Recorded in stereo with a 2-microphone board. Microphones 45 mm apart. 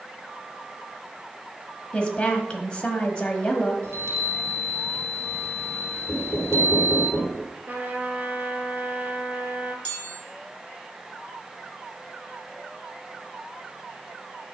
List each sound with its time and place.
1.9 s a woman speaking: 25° left (ahead or behind), 1.2 m
3.8 s a chime: 85° right, 1.9 m
6.1 s knocking: 45° left (ahead or behind), 1.7 m
7.7 s a trumpet: 40° right (ahead or behind), 1.6 m
9.8 s a chime: 25° left (ahead or behind), 2.5 m